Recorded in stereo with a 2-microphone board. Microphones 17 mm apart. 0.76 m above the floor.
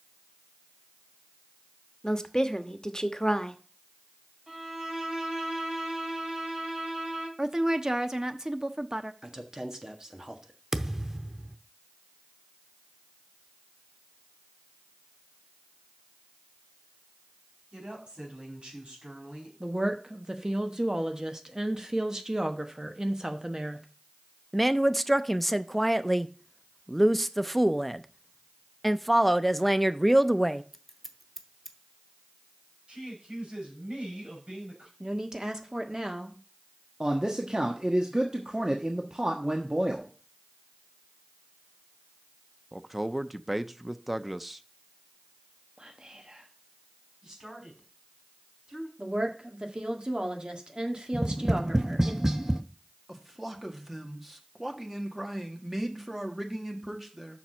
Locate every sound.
2.0 s a woman speaking: 45° left (ahead or behind), 1.0 m
4.5 s a violin: 35° right (ahead or behind), 3.5 m
7.4 s a woman speaking: 35° right (ahead or behind), 0.9 m
9.2 s a man speaking: 35° right (ahead or behind), 1.6 m
10.7 s a thud: 30° right (ahead or behind), 0.6 m
17.7 s a woman speaking: 80° right, 4.5 m
19.6 s a woman speaking: 35° right (ahead or behind), 1.0 m
24.5 s a woman speaking: 10° left (ahead or behind), 0.5 m
30.7 s scissors: centre (ahead or behind), 0.9 m
32.9 s a man speaking: 75° right (ahead or behind), 5.5 m
35.0 s a woman speaking: 35° right (ahead or behind), 1.6 m
37.0 s a man speaking: 40° right (ahead or behind), 1.1 m
42.7 s a man speaking: 5° right (ahead or behind), 0.6 m
45.8 s whispering: 50° right (ahead or behind), 1.0 m
47.2 s a woman speaking: 45° right (ahead or behind), 5 m
49.0 s a woman speaking: 60° right (ahead or behind), 1.7 m
51.1 s tapping: 30° right (ahead or behind), 0.9 m
53.1 s a man speaking: 15° right (ahead or behind), 1.6 m